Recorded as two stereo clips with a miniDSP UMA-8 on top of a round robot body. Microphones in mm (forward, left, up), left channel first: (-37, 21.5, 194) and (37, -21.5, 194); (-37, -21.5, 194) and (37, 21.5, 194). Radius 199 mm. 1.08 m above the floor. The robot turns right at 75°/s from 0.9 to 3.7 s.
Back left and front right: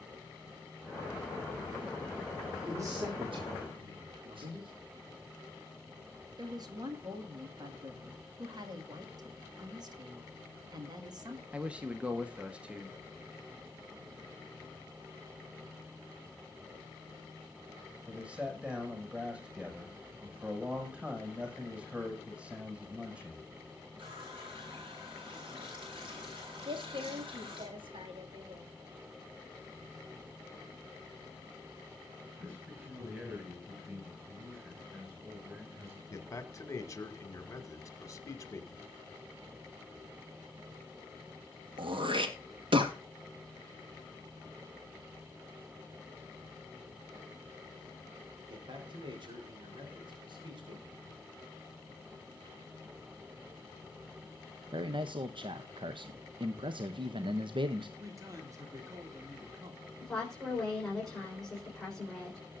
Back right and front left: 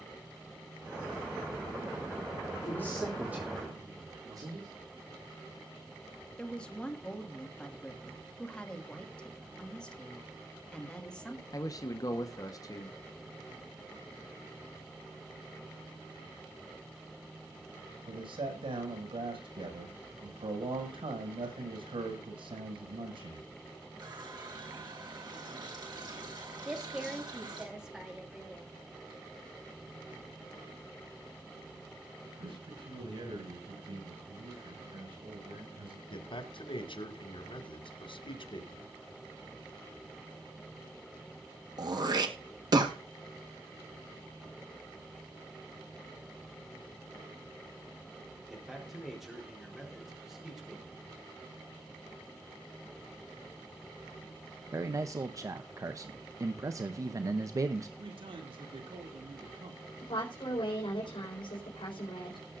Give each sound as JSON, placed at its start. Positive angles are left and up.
{"t": 2.6, "sound": "a man speaking", "azimuth_deg": -95, "distance_m": 3.0}
{"t": 6.4, "sound": "a woman speaking", "azimuth_deg": -70, "distance_m": 2.0}
{"t": 11.5, "sound": "a man speaking", "azimuth_deg": -105, "distance_m": 1.4}
{"t": 18.1, "sound": "a man speaking", "azimuth_deg": 45, "distance_m": 6.5}
{"t": 24.0, "sound": "a running tap", "azimuth_deg": -5, "distance_m": 7.5}
{"t": 26.6, "sound": "a woman speaking", "azimuth_deg": -50, "distance_m": 2.5}
{"t": 32.4, "sound": "a man speaking", "azimuth_deg": 35, "distance_m": 6.0}
{"t": 36.1, "sound": "a man speaking", "azimuth_deg": -155, "distance_m": 2.0}
{"t": 41.8, "sound": "throat clearing", "azimuth_deg": -10, "distance_m": 1.7}
{"t": 48.5, "sound": "a man speaking", "azimuth_deg": -55, "distance_m": 4.0}
{"t": 54.7, "sound": "a man speaking", "azimuth_deg": -20, "distance_m": 0.9}
{"t": 58.0, "sound": "a man speaking", "azimuth_deg": 20, "distance_m": 2.5}
{"t": 60.0, "sound": "a woman speaking", "azimuth_deg": -120, "distance_m": 4.5}